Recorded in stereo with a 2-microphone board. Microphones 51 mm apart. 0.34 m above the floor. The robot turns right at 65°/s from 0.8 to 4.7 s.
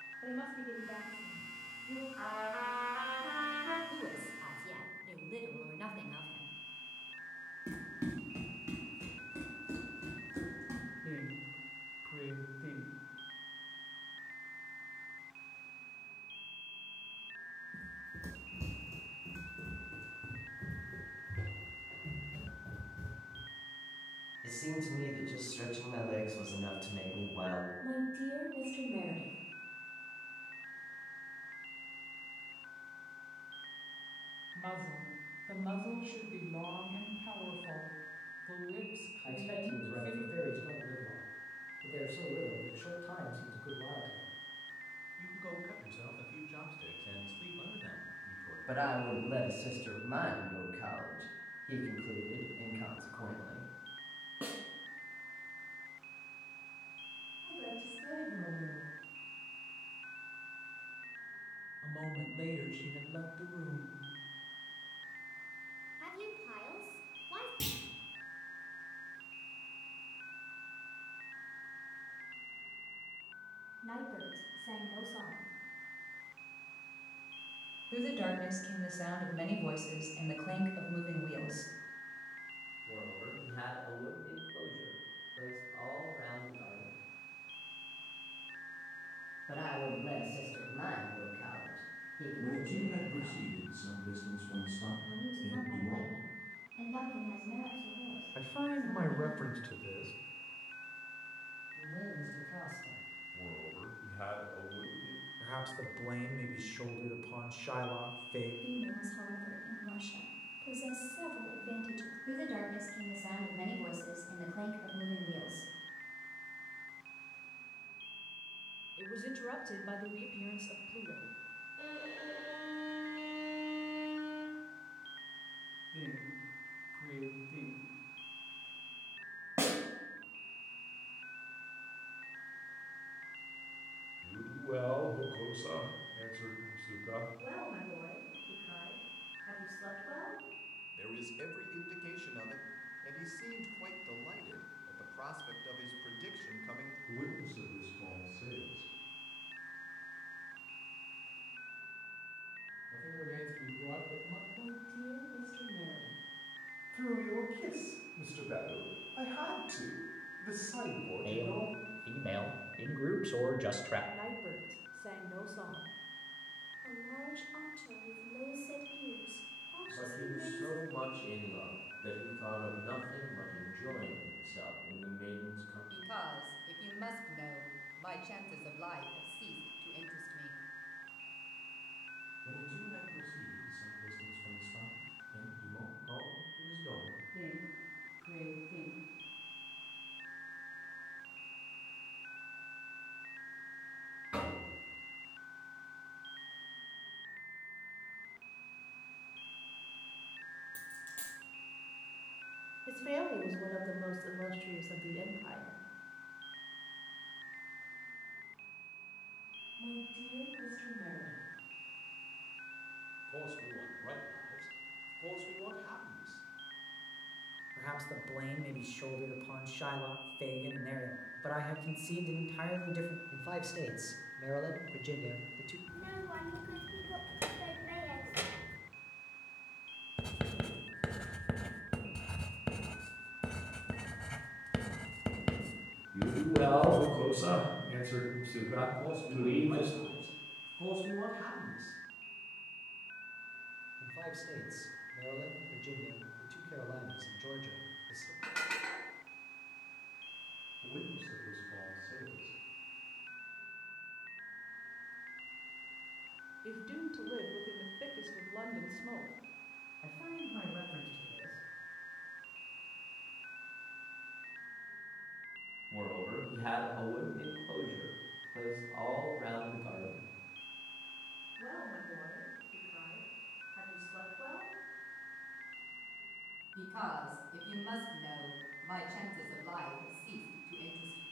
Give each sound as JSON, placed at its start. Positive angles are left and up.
{"t": 0.2, "sound": "a woman speaking", "azimuth_deg": 30, "distance_m": 1.1}
{"t": 2.2, "sound": "a trumpet", "azimuth_deg": 175, "distance_m": 1.7}
{"t": 3.9, "sound": "a woman speaking", "side_deg": 20, "distance_m": 1.3}
{"t": 7.7, "sound": "running footsteps", "side_deg": -75, "distance_m": 2.0}
{"t": 11.0, "sound": "a woman speaking", "side_deg": -25, "distance_m": 1.1}
{"t": 17.7, "sound": "running footsteps", "side_deg": -50, "distance_m": 0.8}
{"t": 24.4, "sound": "a man speaking", "side_deg": 15, "distance_m": 2.5}
{"t": 27.8, "sound": "a woman speaking", "side_deg": -55, "distance_m": 4.0}
{"t": 34.5, "sound": "a woman speaking", "side_deg": -35, "distance_m": 1.7}
{"t": 39.2, "sound": "a man speaking", "side_deg": 55, "distance_m": 2.5}
{"t": 45.2, "sound": "a man speaking", "side_deg": 15, "distance_m": 1.6}
{"t": 48.7, "sound": "a woman speaking", "side_deg": -50, "distance_m": 1.7}
{"t": 54.4, "sound": "a snare drum", "side_deg": -35, "distance_m": 1.6}
{"t": 57.4, "sound": "a woman speaking", "side_deg": -75, "distance_m": 4.5}
{"t": 61.8, "sound": "a woman speaking", "side_deg": 15, "distance_m": 1.6}
{"t": 66.0, "sound": "a woman speaking", "side_deg": 0, "distance_m": 1.0}
{"t": 67.6, "sound": "a clunk", "side_deg": 0, "distance_m": 2.5}
{"t": 73.8, "sound": "a woman speaking", "side_deg": 10, "distance_m": 2.0}
{"t": 77.9, "sound": "a woman speaking", "side_deg": 15, "distance_m": 1.9}
{"t": 82.9, "sound": "a man speaking", "side_deg": 70, "distance_m": 4.0}
{"t": 89.5, "sound": "a woman speaking", "side_deg": 60, "distance_m": 2.5}
{"t": 92.4, "sound": "a man speaking", "side_deg": 50, "distance_m": 3.5}
{"t": 95.0, "sound": "a woman speaking", "side_deg": 25, "distance_m": 3.5}
{"t": 98.3, "sound": "a man speaking", "side_deg": 20, "distance_m": 0.9}
{"t": 101.8, "sound": "a man speaking", "side_deg": 60, "distance_m": 2.5}
{"t": 103.3, "sound": "a man speaking", "side_deg": 45, "distance_m": 1.2}
{"t": 105.4, "sound": "a man speaking", "side_deg": -10, "distance_m": 1.1}
{"t": 108.6, "sound": "a woman speaking", "side_deg": -10, "distance_m": 1.6}
{"t": 112.3, "sound": "a woman speaking", "side_deg": -60, "distance_m": 2.5}
{"t": 119.0, "sound": "a woman speaking", "side_deg": 20, "distance_m": 0.9}
{"t": 121.8, "sound": "a violin", "side_deg": -65, "distance_m": 3.0}
{"t": 125.9, "sound": "a woman speaking", "side_deg": -5, "distance_m": 1.9}
{"t": 129.6, "sound": "a snare drum", "side_deg": -65, "distance_m": 1.2}
{"t": 134.2, "sound": "a man speaking", "side_deg": -30, "distance_m": 1.4}
{"t": 137.4, "sound": "a woman speaking", "side_deg": -75, "distance_m": 4.0}
{"t": 140.9, "sound": "a man speaking", "side_deg": 0, "distance_m": 1.0}
{"t": 147.1, "sound": "a man speaking", "side_deg": 60, "distance_m": 3.0}
{"t": 152.9, "sound": "a man speaking", "side_deg": 35, "distance_m": 3.0}
{"t": 154.5, "sound": "a woman speaking", "side_deg": 25, "distance_m": 1.5}
{"t": 156.9, "sound": "a man speaking", "side_deg": -45, "distance_m": 1.7}
{"t": 161.2, "sound": "a man speaking", "side_deg": -20, "distance_m": 1.0}
{"t": 164.1, "sound": "a woman speaking", "side_deg": -25, "distance_m": 0.9}
{"t": 166.8, "sound": "a woman speaking", "side_deg": 30, "distance_m": 1.3}
{"t": 169.9, "sound": "a man speaking", "side_deg": 70, "distance_m": 3.0}
{"t": 175.9, "sound": "a woman speaking", "side_deg": 10, "distance_m": 1.2}
{"t": 182.4, "sound": "a man speaking", "side_deg": 30, "distance_m": 1.6}
{"t": 187.3, "sound": "a woman speaking", "side_deg": 75, "distance_m": 4.5}
{"t": 194.3, "sound": "knocking", "side_deg": -25, "distance_m": 2.0}
{"t": 200.8, "sound": "a dropped coin", "side_deg": 35, "distance_m": 2.0}
{"t": 202.9, "sound": "a woman speaking", "side_deg": -10, "distance_m": 1.0}
{"t": 209.8, "sound": "a woman speaking", "side_deg": -35, "distance_m": 3.0}
{"t": 213.3, "sound": "a man speaking", "side_deg": 0, "distance_m": 1.5}
{"t": 217.8, "sound": "a man speaking", "side_deg": 0, "distance_m": 1.0}
{"t": 223.3, "sound": "a man speaking", "side_deg": 5, "distance_m": 0.9}
{"t": 225.9, "sound": "a child speaking", "side_deg": -45, "distance_m": 0.7}
{"t": 230.2, "sound": "writing", "side_deg": 15, "distance_m": 0.6}
{"t": 236.1, "sound": "a man speaking", "side_deg": -50, "distance_m": 3.5}
{"t": 238.9, "sound": "a man speaking", "side_deg": -70, "distance_m": 4.0}
{"t": 244.0, "sound": "a man speaking", "side_deg": 0, "distance_m": 1.3}
{"t": 248.4, "sound": "dishes clattering", "side_deg": 15, "distance_m": 1.9}
{"t": 250.8, "sound": "a man speaking", "side_deg": -35, "distance_m": 2.5}
{"t": 256.6, "sound": "a woman speaking", "side_deg": -20, "distance_m": 0.9}
{"t": 260.0, "sound": "a man speaking", "side_deg": -5, "distance_m": 1.9}
{"t": 265.9, "sound": "a man speaking", "side_deg": -35, "distance_m": 2.5}
{"t": 271.6, "sound": "a woman speaking", "side_deg": -70, "distance_m": 3.5}
{"t": 276.8, "sound": "a woman speaking", "side_deg": -55, "distance_m": 3.0}